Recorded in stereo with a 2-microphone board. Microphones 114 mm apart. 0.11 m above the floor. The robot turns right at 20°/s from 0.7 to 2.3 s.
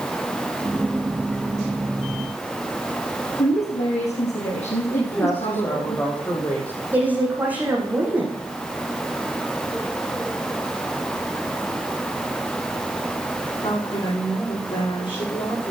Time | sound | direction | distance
3.4 | a woman speaking | 70° left (ahead or behind) | 5 m
5.0 | a woman speaking | 15° left (ahead or behind) | 3.5 m
6.9 | a woman speaking | 15° right (ahead or behind) | 5 m
13.6 | a woman speaking | 40° left (ahead or behind) | 7.5 m